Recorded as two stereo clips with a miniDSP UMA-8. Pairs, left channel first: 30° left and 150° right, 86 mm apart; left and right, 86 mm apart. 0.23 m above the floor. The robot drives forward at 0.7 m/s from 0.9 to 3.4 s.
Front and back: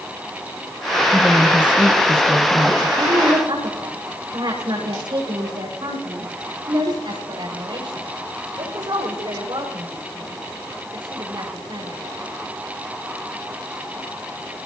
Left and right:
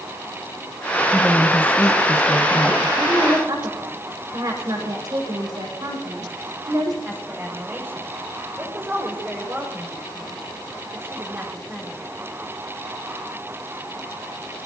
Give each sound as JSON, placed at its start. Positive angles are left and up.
{"t": 1.1, "sound": "a woman speaking", "azimuth_deg": 125, "distance_m": 1.1}
{"t": 3.0, "sound": "a woman speaking", "azimuth_deg": -125, "distance_m": 7.0}
{"t": 7.0, "sound": "a woman speaking", "azimuth_deg": -155, "distance_m": 6.5}